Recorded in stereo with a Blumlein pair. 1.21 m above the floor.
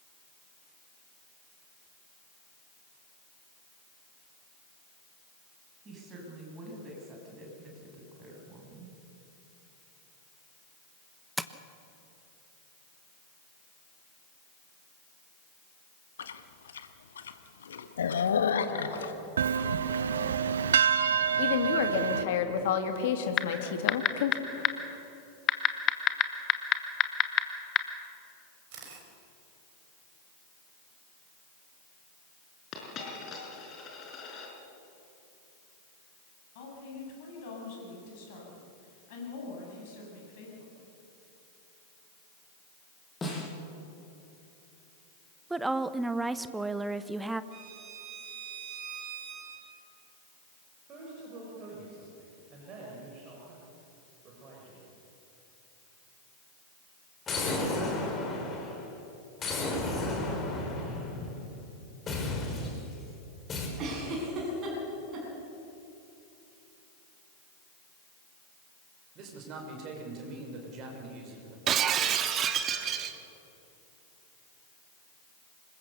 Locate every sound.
5.8 s a woman speaking: 20° right, 7.5 m
11.4 s tapping: straight ahead, 1.0 m
16.2 s chewing: 65° left, 1.2 m
19.4 s a bell: 65° right, 0.8 m
21.4 s a woman speaking: 55° left, 2 m
23.4 s typing on a keyboard: 30° left, 1.4 m
28.7 s a camera shutter: 45° right, 5 m
32.7 s a dropped coin: 30° left, 5.5 m
36.5 s a woman speaking: 50° left, 8 m
43.2 s a snare drum: 15° left, 7.5 m
45.5 s a woman speaking: 10° right, 1.0 m
47.5 s a violin: 45° right, 3 m
50.9 s a woman speaking: 30° right, 5.5 m
57.3 s an explosion: 20° left, 5 m
63.8 s a giggle: 30° right, 8 m
69.2 s a man speaking: 35° right, 6 m
71.7 s breaking glass: 30° right, 1.5 m